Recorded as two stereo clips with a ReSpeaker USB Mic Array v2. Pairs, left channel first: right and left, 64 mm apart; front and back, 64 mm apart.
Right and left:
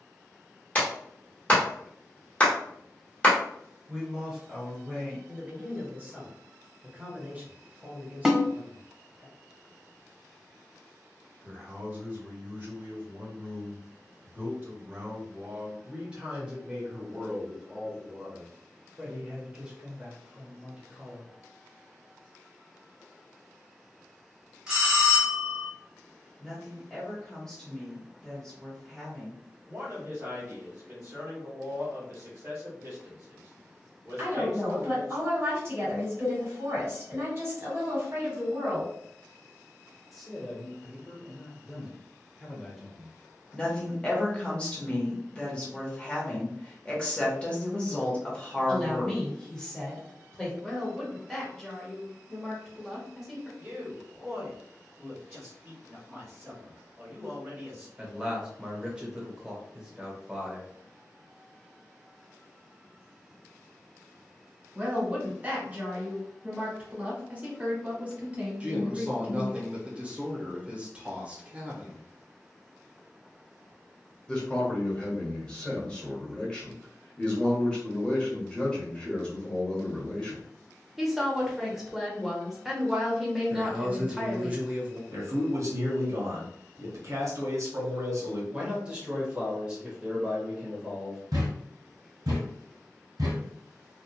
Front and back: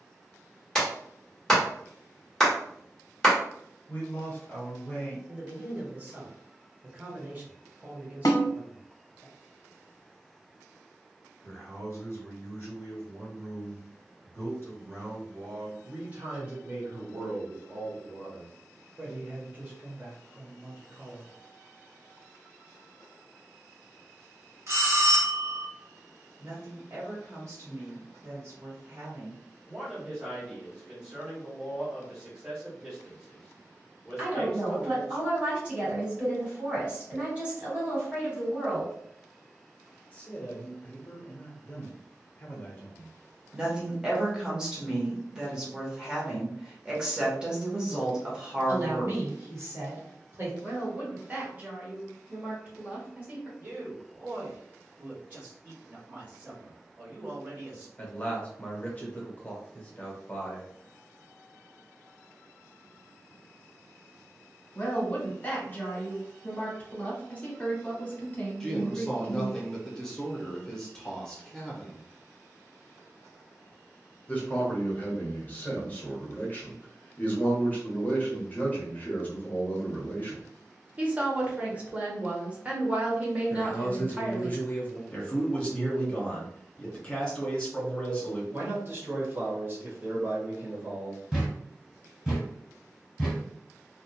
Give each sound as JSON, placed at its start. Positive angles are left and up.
{"t": 0.8, "sound": "a clap", "azimuth_deg": -70, "distance_m": 1.2}
{"t": 3.9, "sound": "a man speaking", "azimuth_deg": 20, "distance_m": 1.2}
{"t": 5.3, "sound": "a man speaking", "azimuth_deg": 135, "distance_m": 1.0}
{"t": 8.2, "sound": "a snare drum", "azimuth_deg": 5, "distance_m": 0.6}
{"t": 11.4, "sound": "a man speaking", "azimuth_deg": 150, "distance_m": 1.9}
{"t": 15.8, "sound": "a man speaking", "azimuth_deg": 150, "distance_m": 1.0}
{"t": 19.0, "sound": "a man speaking", "azimuth_deg": 155, "distance_m": 1.0}
{"t": 24.7, "sound": "a bell", "azimuth_deg": 165, "distance_m": 1.7}
{"t": 26.4, "sound": "a woman speaking", "azimuth_deg": -170, "distance_m": 1.1}
{"t": 29.7, "sound": "a man speaking", "azimuth_deg": 105, "distance_m": 1.3}
{"t": 34.2, "sound": "a woman speaking", "azimuth_deg": 120, "distance_m": 1.9}
{"t": 40.1, "sound": "a man speaking", "azimuth_deg": -5, "distance_m": 0.8}
{"t": 43.5, "sound": "a woman speaking", "azimuth_deg": -125, "distance_m": 0.9}
{"t": 48.7, "sound": "a woman speaking", "azimuth_deg": -160, "distance_m": 1.3}
{"t": 50.6, "sound": "a woman speaking", "azimuth_deg": -175, "distance_m": 1.1}
{"t": 53.6, "sound": "a man speaking", "azimuth_deg": 130, "distance_m": 1.4}
{"t": 58.0, "sound": "a man speaking", "azimuth_deg": 30, "distance_m": 0.9}
{"t": 64.8, "sound": "a woman speaking", "azimuth_deg": 40, "distance_m": 1.1}
{"t": 68.6, "sound": "a man speaking", "azimuth_deg": 65, "distance_m": 0.8}
{"t": 74.3, "sound": "a man speaking", "azimuth_deg": -35, "distance_m": 1.0}
{"t": 81.0, "sound": "a woman speaking", "azimuth_deg": 175, "distance_m": 0.8}
{"t": 83.5, "sound": "a man speaking", "azimuth_deg": 40, "distance_m": 0.9}
{"t": 85.1, "sound": "a man speaking", "azimuth_deg": 75, "distance_m": 1.3}
{"t": 88.5, "sound": "a man speaking", "azimuth_deg": 160, "distance_m": 1.1}
{"t": 91.3, "sound": "a thud", "azimuth_deg": 95, "distance_m": 1.4}